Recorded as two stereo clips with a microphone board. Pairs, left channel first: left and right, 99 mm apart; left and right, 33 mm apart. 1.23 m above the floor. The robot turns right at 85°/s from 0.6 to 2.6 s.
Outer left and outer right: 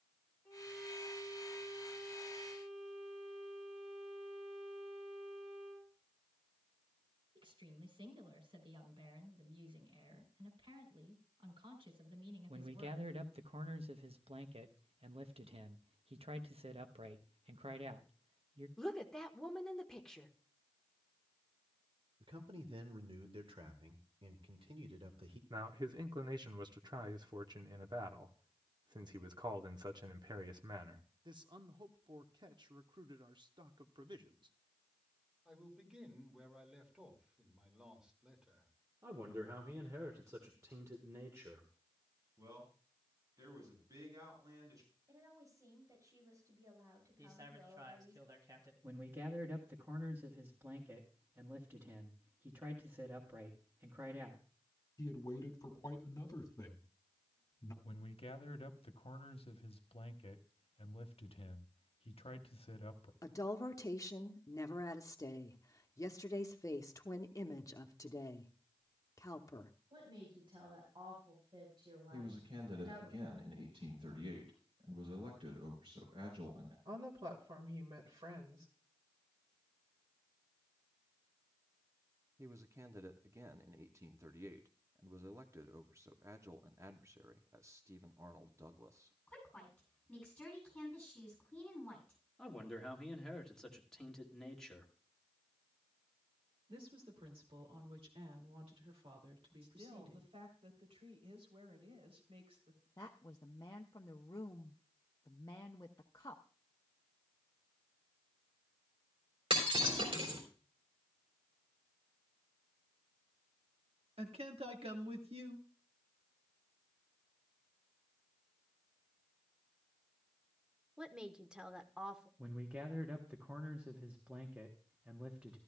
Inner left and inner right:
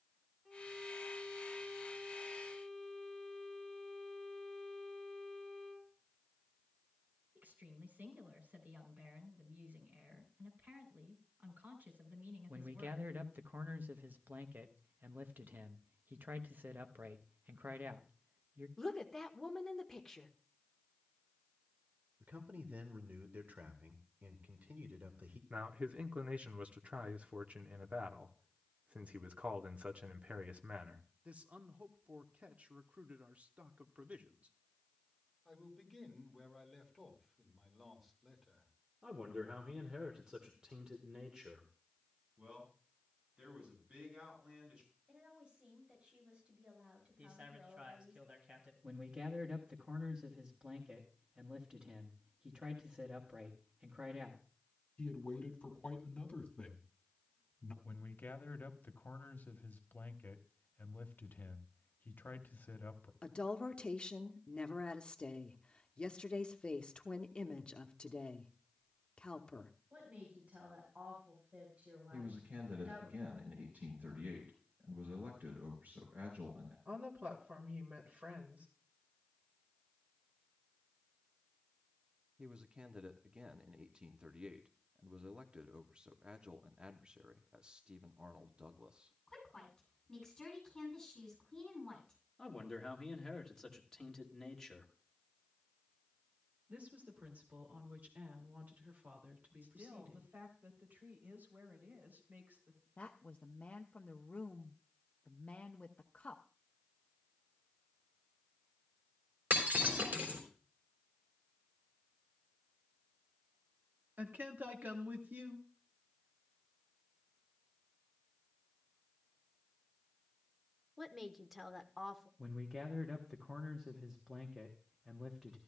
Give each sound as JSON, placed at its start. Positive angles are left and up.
{"t": 0.5, "sound": "a violin", "azimuth_deg": 15, "distance_m": 2.5}
{"t": 7.3, "sound": "a woman speaking", "side_deg": -65, "distance_m": 3.5}
{"t": 12.5, "sound": "a man speaking", "side_deg": -80, "distance_m": 0.9}
{"t": 18.8, "sound": "a woman speaking", "side_deg": 5, "distance_m": 1.3}
{"t": 22.2, "sound": "a man speaking", "side_deg": -65, "distance_m": 1.3}
{"t": 25.5, "sound": "a man speaking", "side_deg": -50, "distance_m": 0.8}
{"t": 31.2, "sound": "a man speaking", "side_deg": -50, "distance_m": 0.9}
{"t": 35.5, "sound": "a man speaking", "side_deg": -10, "distance_m": 2.5}
{"t": 39.0, "sound": "a man speaking", "side_deg": -30, "distance_m": 1.5}
{"t": 42.4, "sound": "a man speaking", "side_deg": -35, "distance_m": 7.0}
{"t": 45.1, "sound": "a woman speaking", "side_deg": -35, "distance_m": 7.0}
{"t": 47.2, "sound": "a man speaking", "side_deg": -40, "distance_m": 2.5}
{"t": 48.8, "sound": "a man speaking", "side_deg": -30, "distance_m": 1.6}
{"t": 55.0, "sound": "a man speaking", "side_deg": 35, "distance_m": 2.0}
{"t": 57.8, "sound": "a man speaking", "side_deg": 75, "distance_m": 1.0}
{"t": 63.2, "sound": "a woman speaking", "side_deg": 35, "distance_m": 0.9}
{"t": 69.9, "sound": "a woman speaking", "side_deg": -60, "distance_m": 4.5}
{"t": 72.1, "sound": "a man speaking", "side_deg": -80, "distance_m": 3.5}
{"t": 76.8, "sound": "a woman speaking", "side_deg": -60, "distance_m": 2.0}
{"t": 82.4, "sound": "a man speaking", "side_deg": -30, "distance_m": 0.7}
{"t": 89.3, "sound": "a woman speaking", "side_deg": 10, "distance_m": 9.0}
{"t": 92.4, "sound": "a man speaking", "side_deg": 5, "distance_m": 1.8}
{"t": 96.7, "sound": "a woman speaking", "side_deg": -65, "distance_m": 2.5}
{"t": 99.6, "sound": "a woman speaking", "side_deg": -85, "distance_m": 3.5}
{"t": 103.0, "sound": "a woman speaking", "side_deg": 35, "distance_m": 0.7}
{"t": 109.5, "sound": "breaking glass", "side_deg": -75, "distance_m": 3.5}
{"t": 114.2, "sound": "a man speaking", "side_deg": -85, "distance_m": 1.7}
{"t": 121.0, "sound": "a woman speaking", "side_deg": -10, "distance_m": 1.0}
{"t": 122.4, "sound": "a man speaking", "side_deg": -15, "distance_m": 1.1}